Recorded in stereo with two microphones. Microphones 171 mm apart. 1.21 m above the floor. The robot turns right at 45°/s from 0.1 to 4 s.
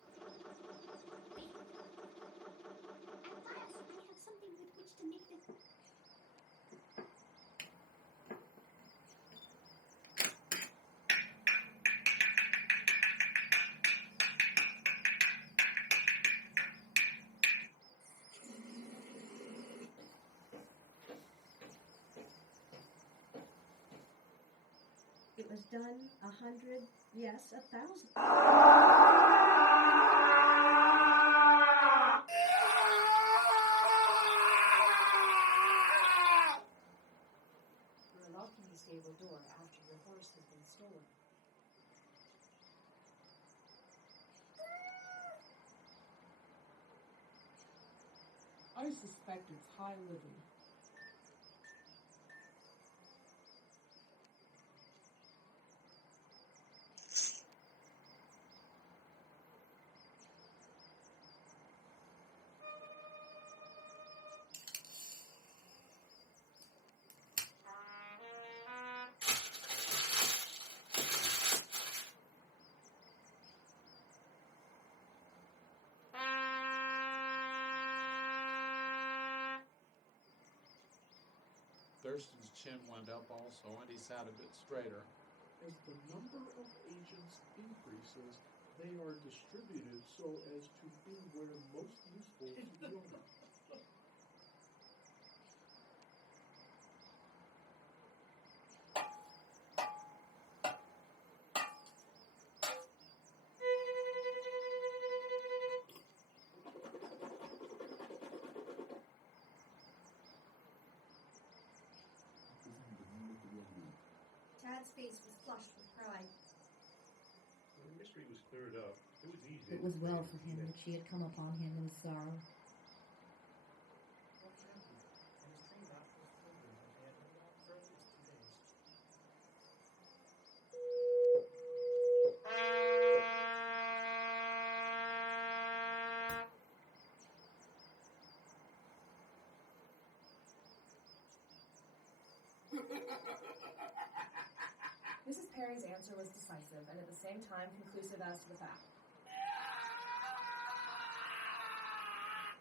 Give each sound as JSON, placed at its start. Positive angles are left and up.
{"t": 1.4, "sound": "whispering", "side_deg": -40, "distance_m": 0.8}
{"t": 3.2, "sound": "a man speaking", "azimuth_deg": -170, "distance_m": 1.1}
{"t": 5.5, "sound": "knocking", "side_deg": 55, "distance_m": 0.5}
{"t": 7.6, "sound": "a camera shutter", "side_deg": 50, "distance_m": 0.7}
{"t": 11.1, "sound": "a clap", "side_deg": -80, "distance_m": 0.8}
{"t": 18.0, "sound": "a running tap", "side_deg": -55, "distance_m": 0.9}
{"t": 20.0, "sound": "footsteps", "side_deg": 30, "distance_m": 1.3}
{"t": 25.4, "sound": "a woman speaking", "side_deg": -65, "distance_m": 1.0}
{"t": 28.2, "sound": "a scream", "side_deg": 15, "distance_m": 0.8}
{"t": 32.3, "sound": "a scream", "side_deg": 45, "distance_m": 1.4}
{"t": 38.1, "sound": "a woman speaking", "side_deg": 15, "distance_m": 1.3}
{"t": 44.6, "sound": "a cat meowing", "side_deg": -40, "distance_m": 1.5}
{"t": 48.8, "sound": "a woman speaking", "side_deg": 30, "distance_m": 2.0}
{"t": 51.0, "sound": "a microwave", "side_deg": 80, "distance_m": 0.7}
{"t": 57.0, "sound": "chewing", "side_deg": 65, "distance_m": 0.7}
{"t": 62.6, "sound": "a violin", "side_deg": -20, "distance_m": 2.5}
{"t": 64.5, "sound": "tape being pulled", "side_deg": -50, "distance_m": 0.7}
{"t": 67.6, "sound": "a trumpet", "side_deg": -40, "distance_m": 1.2}
{"t": 69.2, "sound": "crumpling", "side_deg": -30, "distance_m": 1.4}
{"t": 76.1, "sound": "a trumpet", "side_deg": 5, "distance_m": 0.7}
{"t": 82.0, "sound": "a man speaking", "side_deg": 0, "distance_m": 0.7}
{"t": 85.6, "sound": "a man speaking", "side_deg": 5, "distance_m": 0.8}
{"t": 92.5, "sound": "a giggle", "side_deg": 70, "distance_m": 1.3}
{"t": 99.0, "sound": "tapping", "side_deg": -30, "distance_m": 1.1}
{"t": 103.6, "sound": "a violin", "side_deg": -70, "distance_m": 0.7}
{"t": 105.9, "sound": "a whoosh", "side_deg": 50, "distance_m": 1.8}
{"t": 112.5, "sound": "a man speaking", "side_deg": -25, "distance_m": 1.3}
{"t": 114.6, "sound": "a woman speaking", "side_deg": 65, "distance_m": 2.0}
{"t": 117.8, "sound": "a man speaking", "side_deg": 35, "distance_m": 1.1}
{"t": 119.7, "sound": "a woman speaking", "side_deg": 55, "distance_m": 0.5}
{"t": 124.4, "sound": "a man speaking", "side_deg": 70, "distance_m": 1.4}
{"t": 130.7, "sound": "an alarm", "side_deg": 50, "distance_m": 1.4}
{"t": 132.4, "sound": "a trumpet", "side_deg": 20, "distance_m": 1.9}
{"t": 136.3, "sound": "a crack", "side_deg": 50, "distance_m": 2.0}
{"t": 142.7, "sound": "laughter", "side_deg": -35, "distance_m": 1.0}
{"t": 145.2, "sound": "a woman speaking", "side_deg": -25, "distance_m": 1.9}
{"t": 149.3, "sound": "a scream", "side_deg": -10, "distance_m": 2.5}